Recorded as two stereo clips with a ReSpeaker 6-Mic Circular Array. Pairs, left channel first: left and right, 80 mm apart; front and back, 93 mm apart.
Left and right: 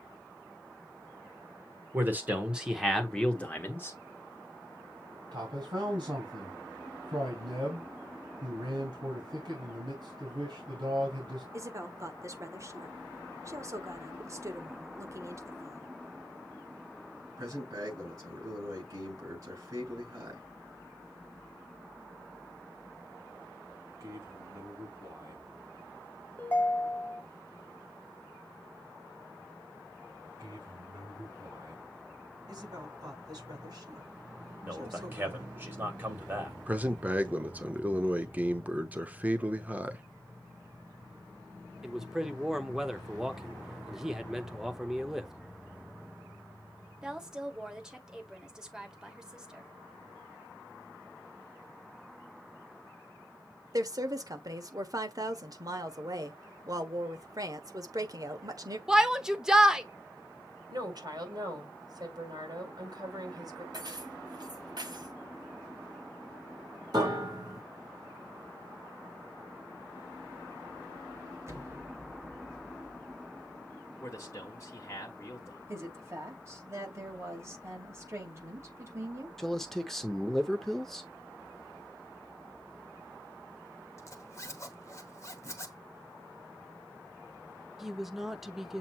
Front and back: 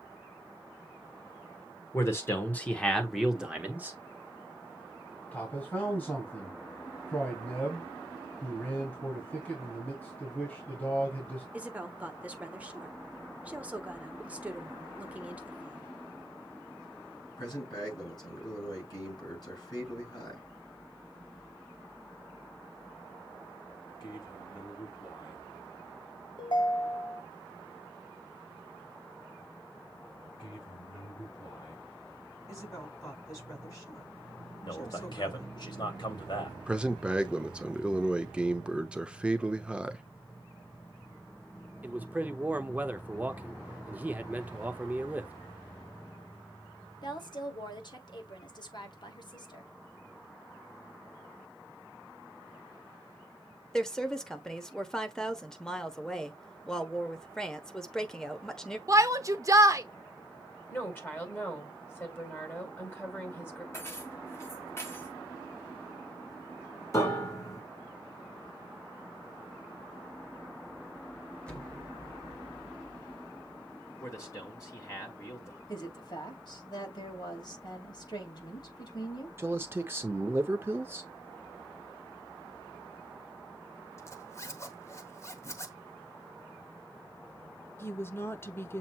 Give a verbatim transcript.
Were the stones he had real diamonds? Top has found something, cried Neb. He ran toward a thicket in the midst of which the dog had dis- Isabel thought this rather sharp. She also got up and stood a moment looking into the fire. Present bag limits on Illinois game birds are fatally high. Gave him no reply. Gave him no reply. Isabel thought this rather sharp. No, but Kevin, she's not come to that. Present bag limits on Illinois game birds are fatally high. It was pretty warm weather for walking, and he had meant to offer me a lift. Belle still wore the checked apron as described by her sister. Their service companies were five thousand miles away, while war with France was breaking out much nearer. Why won't you die? No, child, no, said Bernardo, uncovering his grip. Were the stones he had real diamonds? Is it the fact that there was an estrangement between you? Shall us take some liver pills? He was not to be given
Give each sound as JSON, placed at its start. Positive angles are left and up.
{"t": 1.9, "sound": "a man speaking", "azimuth_deg": -40, "distance_m": 1.3}
{"t": 5.3, "sound": "a man speaking", "azimuth_deg": -70, "distance_m": 2.5}
{"t": 11.5, "sound": "a woman speaking", "azimuth_deg": -115, "distance_m": 1.1}
{"t": 17.4, "sound": "a man speaking", "azimuth_deg": -45, "distance_m": 5.5}
{"t": 23.9, "sound": "a man speaking", "azimuth_deg": -40, "distance_m": 5.0}
{"t": 26.4, "sound": "a ringtone", "azimuth_deg": 30, "distance_m": 1.4}
{"t": 30.3, "sound": "a man speaking", "azimuth_deg": -45, "distance_m": 4.5}
{"t": 32.5, "sound": "a woman speaking", "azimuth_deg": -50, "distance_m": 4.5}
{"t": 34.6, "sound": "a man speaking", "azimuth_deg": -30, "distance_m": 2.5}
{"t": 36.7, "sound": "a man speaking", "azimuth_deg": -120, "distance_m": 0.8}
{"t": 41.8, "sound": "a man speaking", "azimuth_deg": -160, "distance_m": 0.7}
{"t": 47.0, "sound": "a woman speaking", "azimuth_deg": -10, "distance_m": 1.6}
{"t": 53.7, "sound": "a woman speaking", "azimuth_deg": -80, "distance_m": 1.1}
{"t": 58.9, "sound": "a shout", "azimuth_deg": -165, "distance_m": 0.8}
{"t": 60.7, "sound": "a woman speaking", "azimuth_deg": -65, "distance_m": 2.5}
{"t": 63.7, "sound": "keys jangling", "azimuth_deg": -60, "distance_m": 1.8}
{"t": 66.9, "sound": "a piano", "azimuth_deg": -55, "distance_m": 3.0}
{"t": 71.5, "sound": "an explosion", "azimuth_deg": -75, "distance_m": 1.7}
{"t": 74.0, "sound": "a man speaking", "azimuth_deg": 50, "distance_m": 1.3}
{"t": 75.7, "sound": "a woman speaking", "azimuth_deg": -35, "distance_m": 2.5}
{"t": 79.4, "sound": "a man speaking", "azimuth_deg": 175, "distance_m": 0.8}
{"t": 84.0, "sound": "a zipper", "azimuth_deg": 50, "distance_m": 1.1}
{"t": 87.8, "sound": "a woman speaking", "azimuth_deg": -5, "distance_m": 0.8}